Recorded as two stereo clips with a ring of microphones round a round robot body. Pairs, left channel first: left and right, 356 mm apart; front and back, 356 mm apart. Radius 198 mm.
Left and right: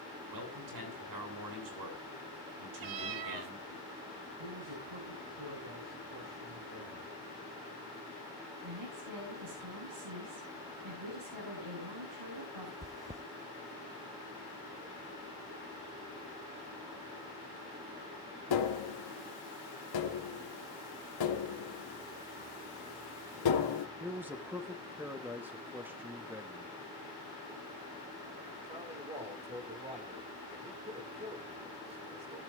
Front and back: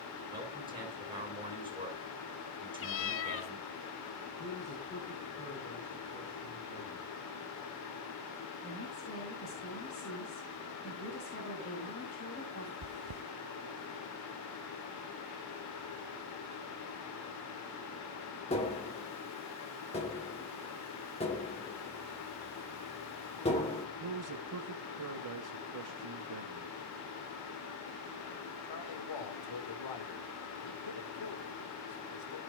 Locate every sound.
0.3 s a man speaking: 105° right, 8.5 m
2.8 s a cat meowing: 50° right, 0.8 m
4.4 s a man speaking: 70° right, 7 m
8.6 s a woman speaking: 65° right, 7.5 m
12.8 s chewing: 170° right, 0.9 m
18.5 s tapping: 75° left, 2.0 m
24.0 s a man speaking: 175° right, 1.7 m
28.6 s a man speaking: 15° right, 3 m